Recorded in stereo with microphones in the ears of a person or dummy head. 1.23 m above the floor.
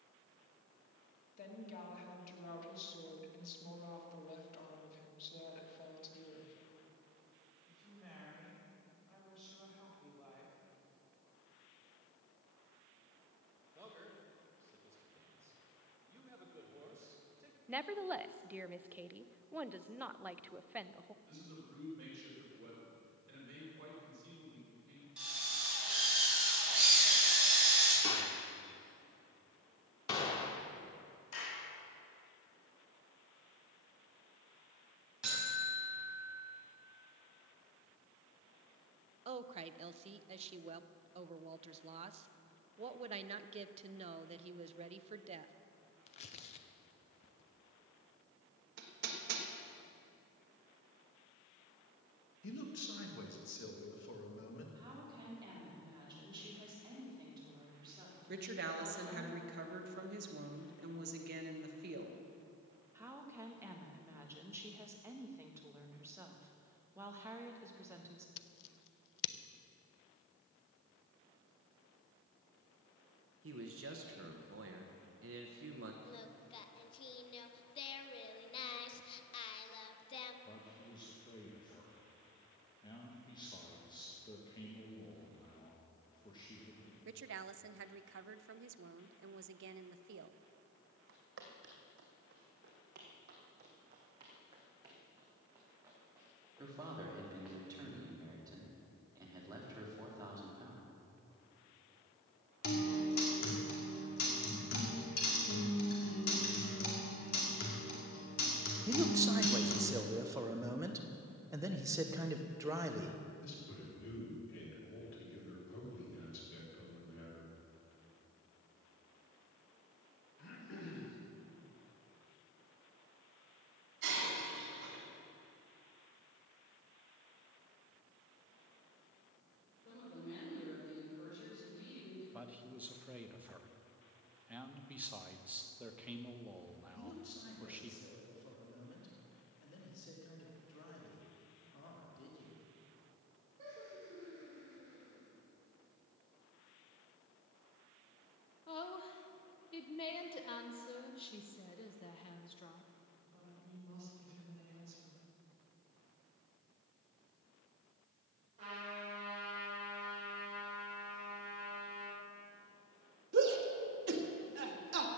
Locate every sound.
1.4 s a woman speaking: 50° left (ahead or behind), 2 m
7.7 s a woman speaking: 10° left (ahead or behind), 5.5 m
13.8 s a man speaking: 10° right (ahead or behind), 2.0 m
17.7 s a woman speaking: 10° right (ahead or behind), 0.5 m
21.2 s a man speaking: 50° right (ahead or behind), 5 m
25.2 s a drill: centre (ahead or behind), 4 m
28.0 s a gunshot: 25° left (ahead or behind), 1.0 m
31.3 s a clap: 80° left, 2.5 m
35.2 s a buzzer: centre (ahead or behind), 6 m
39.2 s a woman speaking: 40° right (ahead or behind), 0.5 m
46.1 s tearing paper: 35° left (ahead or behind), 0.6 m
48.8 s hammering: 55° right (ahead or behind), 1.3 m
52.4 s a man speaking: 70° left (ahead or behind), 2.0 m
54.8 s a woman speaking: 15° right (ahead or behind), 3.5 m
58.3 s a woman speaking: 50° right (ahead or behind), 1.4 m
63.0 s a woman speaking: 10° right (ahead or behind), 1.3 m
68.4 s scissors: 65° left (ahead or behind), 0.5 m
73.4 s a man speaking: 65° right (ahead or behind), 1.1 m
76.0 s singing: 30° left (ahead or behind), 0.9 m
80.5 s a man speaking: 30° left (ahead or behind), 1.4 m
87.0 s a woman speaking: 60° right (ahead or behind), 0.6 m
91.1 s footsteps: 65° right (ahead or behind), 3 m; by 97.6 s 5° left (ahead or behind), 4.5 m
96.6 s a man speaking: 15° right (ahead or behind), 2.5 m
102.6 s a guitar: 60° left (ahead or behind), 2 m
108.9 s a man speaking: 10° right (ahead or behind), 1.1 m
113.4 s a man speaking: 75° left (ahead or behind), 5 m
120.4 s throat clearing: 75° left (ahead or behind), 3.5 m
124.0 s breaking glass: 65° right (ahead or behind), 3 m
129.8 s a woman speaking: 60° left (ahead or behind), 4.5 m
132.3 s a man speaking: centre (ahead or behind), 1.0 m
136.9 s a man speaking: 85° left, 2 m
143.6 s laughter: 30° right (ahead or behind), 4 m
148.7 s a woman speaking: 35° left (ahead or behind), 1.0 m
153.2 s a woman speaking: 45° right (ahead or behind), 3.5 m
158.6 s a trumpet: 35° right (ahead or behind), 5.5 m
163.3 s a shout: 60° right (ahead or behind), 1.7 m